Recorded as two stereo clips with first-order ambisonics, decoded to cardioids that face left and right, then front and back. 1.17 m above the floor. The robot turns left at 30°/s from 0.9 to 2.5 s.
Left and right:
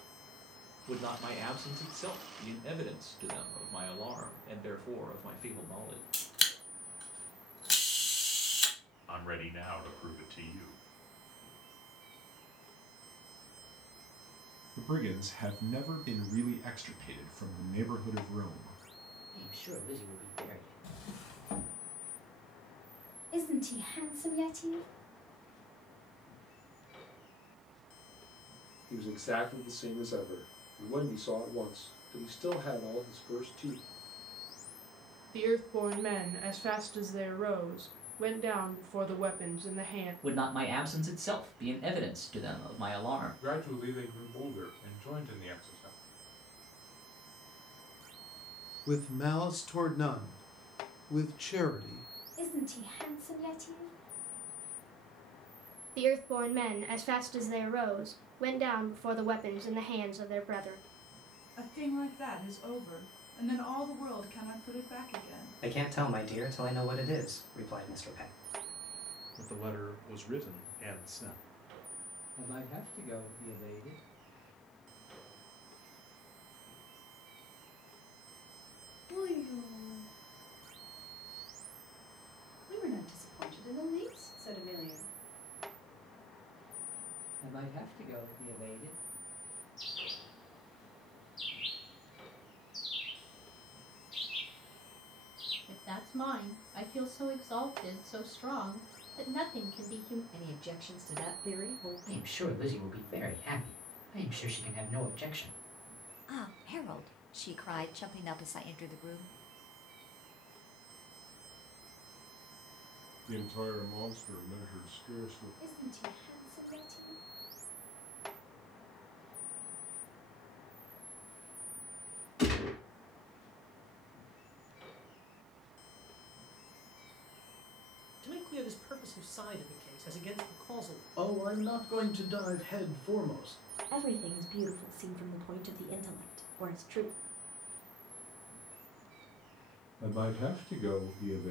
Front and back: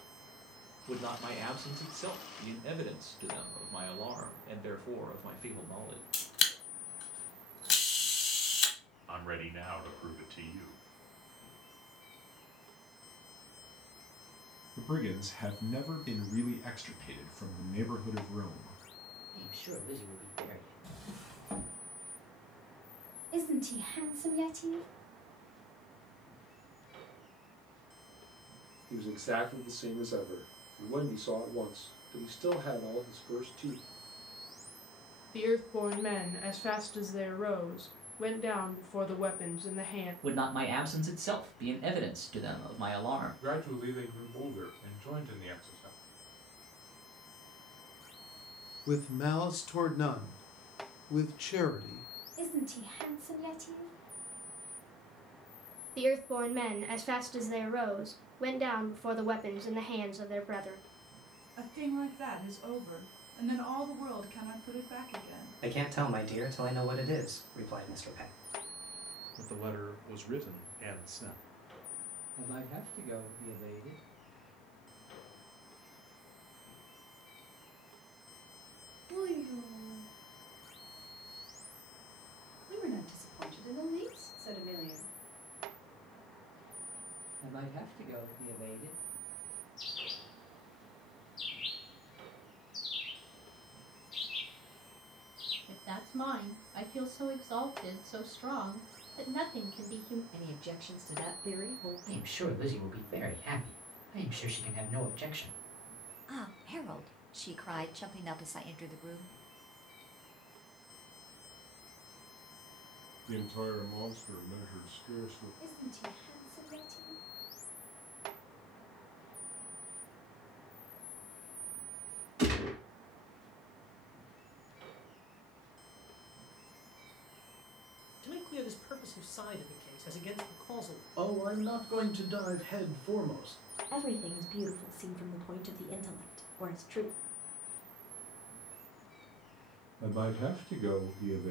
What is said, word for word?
Would not my absence itself be an evidence to them of my alarm, and therefore of my feeble knowledge? I'm ready now to prove it to you. The brigands have never been really extricated from the neighborhood of Rome. I'm sure Lizzie will be buried. Isn't he handsome, Yetive? He was exactly the same as ever, and Wendy saw at once that he still had all his first teeth. The earth-born men, as fast as they arose, went down before the weapons in the hand. Would not my absence itself be an evidence to them of my alarm? Gradually they grew older and joined in the exercise. With malice toward none, with charity. Isn't he handsome, Yetive? The earth-born men, as fast as they arose, went down before the weapons in the hands of their brethren. A thing like that is over, and then all the world cannot put it back again. I can't tell, my dear, till I know what it is, replied Mister Peck. But the letter was written and sent. I might have to go, ye lady. We were not disappointed in the least, said Amelia. I might have to go, ye lady. If that's mine, I feel so exalted, so strong, that nothing can be human. Any objections to that theory? Well, I am sure Lizzie will be very happy. I am sure she can have no objection. Ah, Harold, she cried, jumping up as I entered the room. The entire monster measured scarcely. Isn't he handsome, Yetive? To make clear this purposive side of the case as against the causal. Oh, I'm not going to dive head foremost. Everything is beautiful seen from the point of the intellect, or its truth. I might have to go, ye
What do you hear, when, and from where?
0.9 s a man speaking: 115° right, 1.1 m; by 6.0 s 160° right, 1.1 m
6.1 s a camera shutter: 25° left, 1.2 m
9.1 s a man speaking: 140° left, 1.9 m
14.8 s a man speaking: 95° right, 1.2 m
19.3 s a man speaking: 155° left, 1.9 m
20.8 s a drawer: 95° left, 0.9 m
23.3 s a woman speaking: 140° left, 2.5 m
28.9 s a man speaking: 155° left, 1.5 m
35.3 s a woman speaking: 65° right, 0.8 m
40.2 s a man speaking: 160° right, 1.3 m
43.4 s a man speaking: 150° left, 2 m
48.9 s a man speaking: 30° left, 0.7 m
52.4 s a woman speaking: 140° left, 1.8 m
56.0 s a woman speaking: 115° right, 0.7 m
61.6 s a woman speaking: 170° left, 2 m
65.6 s a man speaking: 145° left, 1.5 m
69.4 s a man speaking: straight behind, 0.7 m
72.4 s a man speaking: 155° left, 1.0 m
79.1 s a child speaking: 130° left, 0.6 m
82.7 s a woman speaking: 160° left, 2.5 m
87.4 s a man speaking: 165° left, 1.3 m
89.8 s a bird: 45° left, 0.9 m
95.7 s a woman speaking: 175° left, 1.7 m
100.3 s a woman speaking: 165° right, 1.0 m
102.1 s a man speaking: 165° left, 2 m
106.3 s a woman speaking: 100° left, 0.5 m
113.3 s a man speaking: 155° right, 1.3 m
115.6 s a woman speaking: 130° left, 1.3 m
122.4 s a gunshot: 160° left, 1.7 m
128.2 s a man speaking: 20° right, 0.7 m
131.2 s a man speaking: 160° left, 2 m
133.9 s a woman speaking: 90° right, 0.7 m
140.0 s a man speaking: 165° left, 1.0 m